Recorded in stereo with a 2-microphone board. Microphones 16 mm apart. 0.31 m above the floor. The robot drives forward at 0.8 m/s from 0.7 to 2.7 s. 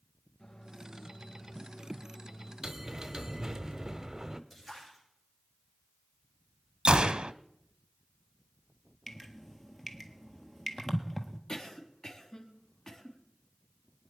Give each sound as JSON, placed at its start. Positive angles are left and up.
{"t": 0.4, "sound": "a microwave", "side_deg": 65, "distance_m": 5.5}
{"t": 2.6, "sound": "a bell", "side_deg": -40, "distance_m": 0.7}
{"t": 4.5, "sound": "a splash", "side_deg": 10, "distance_m": 8.0}
{"t": 6.8, "sound": "a gunshot", "side_deg": -80, "distance_m": 0.6}
{"t": 9.1, "sound": "dripping", "side_deg": 15, "distance_m": 1.2}
{"t": 11.5, "sound": "a cough", "side_deg": 45, "distance_m": 3.0}